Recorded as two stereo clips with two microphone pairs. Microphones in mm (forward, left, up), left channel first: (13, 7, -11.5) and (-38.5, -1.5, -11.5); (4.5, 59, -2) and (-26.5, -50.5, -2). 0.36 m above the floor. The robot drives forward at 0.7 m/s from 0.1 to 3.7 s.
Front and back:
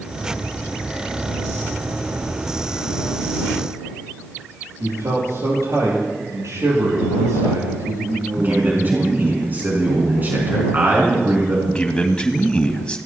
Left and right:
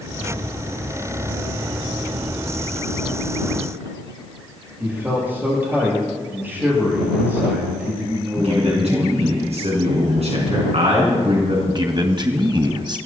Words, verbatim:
He felt so tight and shivering inside he didn't know Give them to me, said the old enchanter. I will bring them. Give them to me.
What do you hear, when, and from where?
4.8 s a man speaking: straight behind, 10 m
8.4 s a man speaking: 120° right, 4.5 m
11.7 s a man speaking: 60° right, 1.9 m